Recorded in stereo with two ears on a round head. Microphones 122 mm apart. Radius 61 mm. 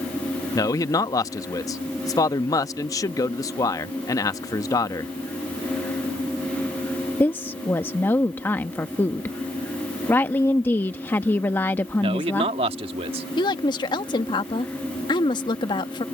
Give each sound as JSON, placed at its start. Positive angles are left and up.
{"t": 0.6, "sound": "a man speaking", "side_deg": 25}
{"t": 7.2, "sound": "a woman speaking", "side_deg": 15}
{"t": 12.0, "sound": "a man speaking", "side_deg": -40}
{"t": 13.4, "sound": "a woman speaking", "side_deg": 35}